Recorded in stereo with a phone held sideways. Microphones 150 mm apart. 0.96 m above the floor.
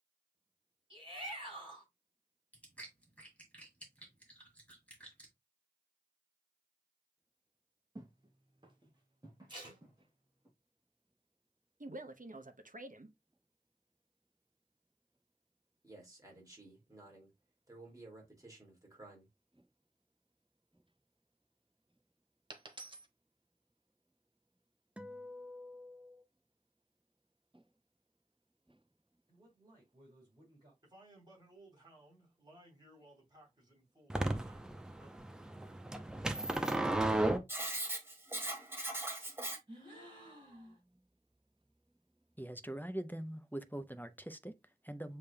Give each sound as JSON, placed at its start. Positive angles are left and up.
{"t": 0.9, "sound": "a shout", "side_deg": -35, "distance_m": 4.0}
{"t": 2.5, "sound": "chewing", "side_deg": 10, "distance_m": 1.8}
{"t": 8.0, "sound": "footsteps", "side_deg": -25, "distance_m": 1.1}
{"t": 9.5, "sound": "tape being pulled", "side_deg": -30, "distance_m": 2.5}
{"t": 11.8, "sound": "a woman speaking", "side_deg": -60, "distance_m": 0.8}
{"t": 15.8, "sound": "a man speaking", "side_deg": -25, "distance_m": 2.0}
{"t": 22.5, "sound": "a dropped coin", "side_deg": -30, "distance_m": 0.8}
{"t": 25.0, "sound": "a guitar", "side_deg": -10, "distance_m": 0.5}
{"t": 29.3, "sound": "a man speaking", "side_deg": -25, "distance_m": 4.5}
{"t": 30.8, "sound": "a man speaking", "side_deg": -30, "distance_m": 3.5}
{"t": 34.1, "sound": "a door slam", "side_deg": -5, "distance_m": 0.6}
{"t": 37.5, "sound": "writing", "side_deg": -15, "distance_m": 1.2}
{"t": 39.7, "sound": "a gasp", "side_deg": -30, "distance_m": 4.0}
{"t": 42.4, "sound": "a man speaking", "side_deg": 10, "distance_m": 0.5}